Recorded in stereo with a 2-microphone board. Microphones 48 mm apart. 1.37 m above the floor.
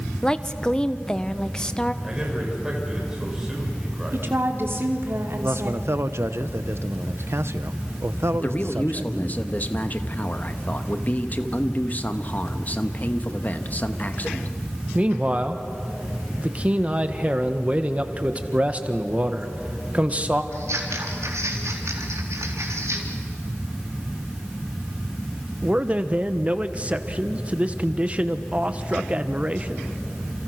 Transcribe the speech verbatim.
Lights gleamed there like star. I never expected it so soon, he cried. He tried to soothe her and Thus, said, when Othello judges that Desdemona loves Cassio, Othello the real the usefulness of this magic power, I thought, would be to undo some harm, some painful event, some accident. Meanwhile, the keen-eyed heron, wading up to its breast in the water, comes soft. Were there then no exceptions to this condition of awestruck admiration?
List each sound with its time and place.
0.2 s a woman speaking: 20° left (ahead or behind), 1.0 m
2.0 s a man speaking: 15° right (ahead or behind), 6 m
4.1 s a woman speaking: 55° right (ahead or behind), 3 m
5.4 s a man speaking: 60° right (ahead or behind), 0.9 m
8.3 s a man speaking: 35° left (ahead or behind), 1.3 m
14.9 s a man speaking: 25° right (ahead or behind), 1.6 m
20.5 s scissors: 80° right, 3.5 m
25.6 s a man speaking: 30° right (ahead or behind), 0.9 m